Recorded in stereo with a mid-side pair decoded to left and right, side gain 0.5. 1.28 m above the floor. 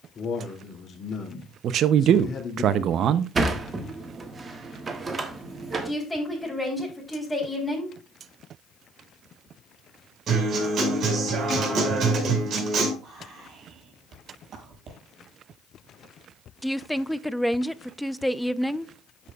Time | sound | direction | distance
0.1 | a man speaking | 45° left | 3 m
1.6 | a man speaking | 60° right | 0.6 m
3.4 | a sliding door | 30° right | 1.6 m
5.8 | a woman speaking | straight ahead | 4 m
10.3 | a guitar | 50° right | 5.5 m
13.0 | whispering | 60° right | 6.5 m
16.6 | a woman speaking | straight ahead | 0.6 m